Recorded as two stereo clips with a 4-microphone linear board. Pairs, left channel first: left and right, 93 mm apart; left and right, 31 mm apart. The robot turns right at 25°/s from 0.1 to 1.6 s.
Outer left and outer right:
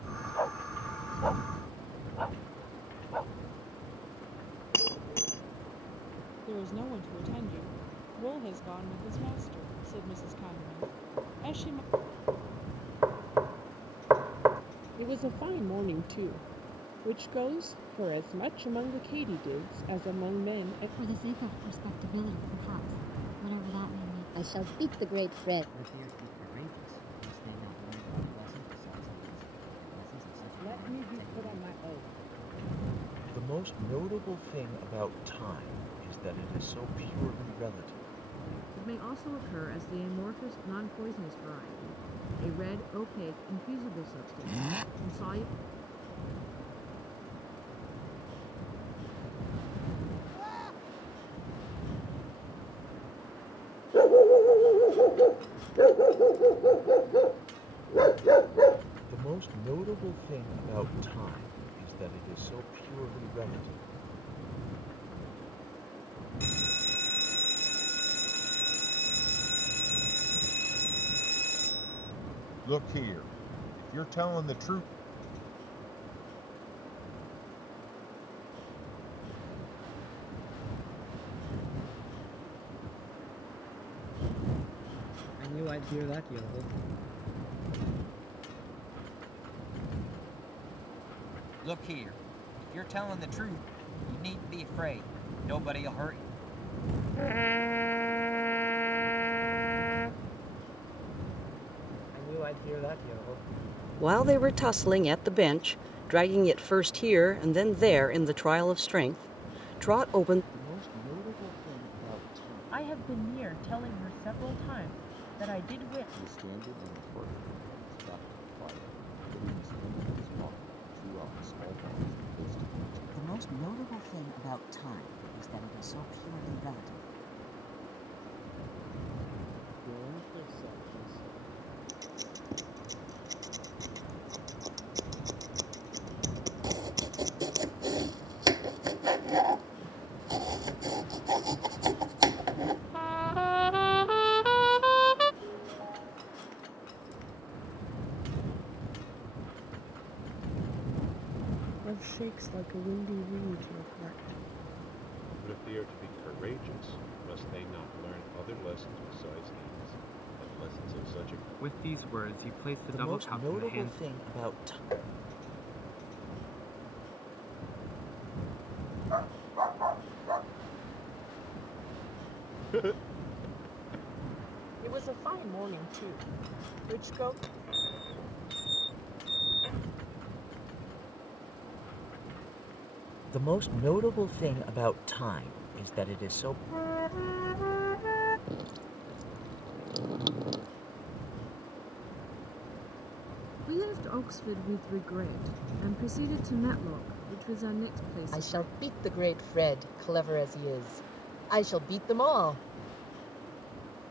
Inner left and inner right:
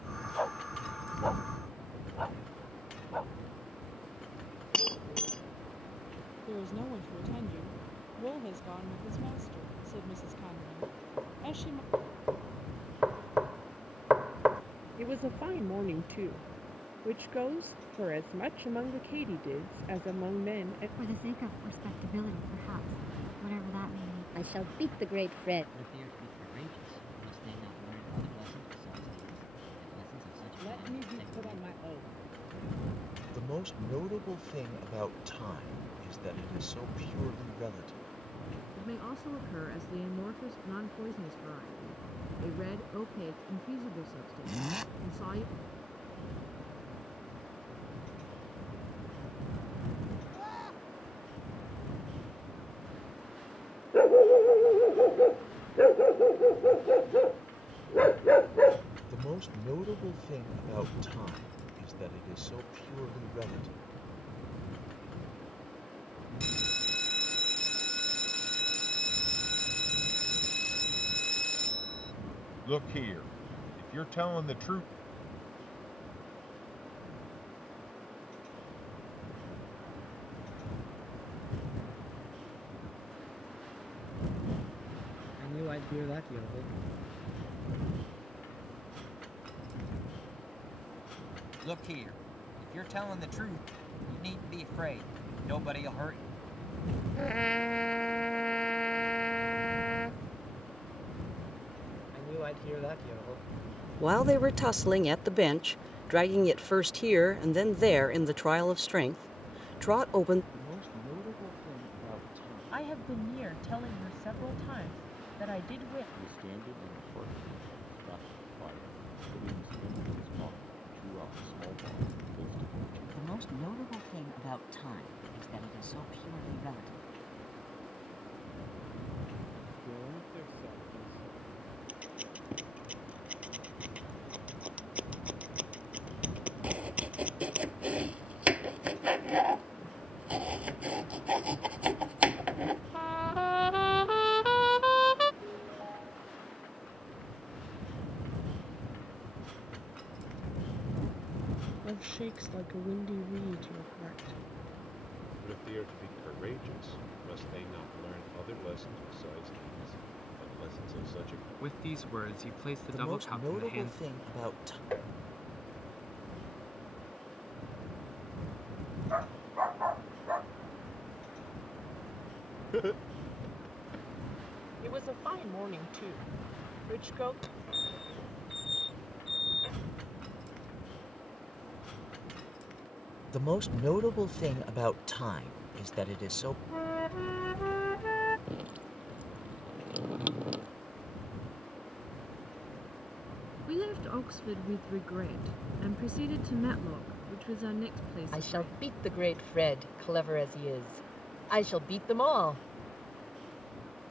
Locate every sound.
0.3 s a dog barking: 30° left (ahead or behind); by 3.3 s centre (ahead or behind)
4.7 s breaking glass: 30° left (ahead or behind)
6.5 s a woman speaking: centre (ahead or behind)
10.8 s knocking: 30° right (ahead or behind)
15.0 s a woman speaking: 70° right (ahead or behind)
21.0 s a woman speaking: 70° right (ahead or behind)
24.4 s a woman speaking: 55° right (ahead or behind)
25.7 s a man speaking: 35° right (ahead or behind)
30.6 s a man speaking: 30° right (ahead or behind)
33.3 s a man speaking: 20° right (ahead or behind)
38.8 s a woman speaking: centre (ahead or behind)
44.5 s a zipper: 15° right (ahead or behind)
50.3 s a scream: centre (ahead or behind)
53.9 s a dog barking: 50° left (ahead or behind)
59.1 s a man speaking: 25° right (ahead or behind)
66.4 s a bell: 25° left (ahead or behind)
72.7 s a man speaking: 45° left (ahead or behind)
85.4 s a man speaking: 10° left (ahead or behind)
91.6 s a man speaking: centre (ahead or behind)
97.2 s a trumpet: 25° left (ahead or behind)
102.1 s a man speaking: 25° left (ahead or behind)
104.0 s a woman speaking: 10° right (ahead or behind)
110.5 s a man speaking: 50° right (ahead or behind)
112.7 s a woman speaking: 15° left (ahead or behind)
116.2 s a man speaking: 45° right (ahead or behind)
123.2 s a man speaking: 40° left (ahead or behind)
129.8 s a man speaking: 65° right (ahead or behind)
131.9 s scissors: 45° right (ahead or behind)
136.6 s chopping: 45° right (ahead or behind)
142.9 s a trumpet: 5° left (ahead or behind)
145.4 s a ringtone: 50° right (ahead or behind)
151.8 s a woman speaking: 30° right (ahead or behind)
155.4 s a man speaking: 10° left (ahead or behind)
161.6 s a man speaking: 25° left (ahead or behind)
162.9 s a man speaking: 10° right (ahead or behind)
164.9 s tapping: 45° left (ahead or behind)
169.1 s a dog barking: 55° right (ahead or behind)
172.7 s laughter: 10° left (ahead or behind)
174.8 s a woman speaking: 40° right (ahead or behind)
177.4 s a fire alarm: centre (ahead or behind)
183.3 s a man speaking: 20° left (ahead or behind)
186.7 s a flute: 40° left (ahead or behind)
188.5 s dripping: 50° right (ahead or behind)
193.7 s a woman speaking: 40° right (ahead or behind)
198.3 s a woman speaking: 45° left (ahead or behind)